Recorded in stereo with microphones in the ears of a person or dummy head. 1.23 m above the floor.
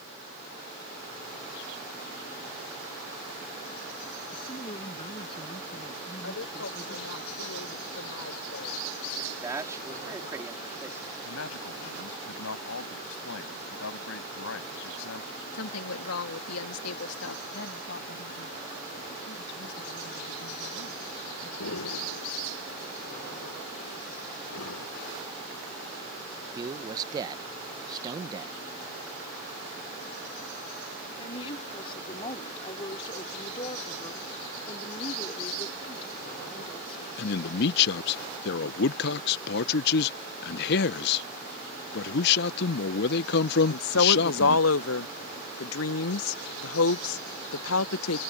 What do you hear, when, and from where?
4.3 s a man speaking: 25° left (ahead or behind)
6.2 s a woman speaking: 85° left
9.2 s a man speaking: 15° right (ahead or behind)
11.2 s a man speaking: 85° left
15.5 s a woman speaking: 85° left
17.5 s a woman speaking: 60° left (ahead or behind)
21.6 s breathing: 85° left
26.6 s a man speaking: 25° right (ahead or behind)
31.2 s a woman speaking: 30° left (ahead or behind)
37.2 s a man speaking: 50° left (ahead or behind)
43.7 s a woman speaking: 65° left (ahead or behind)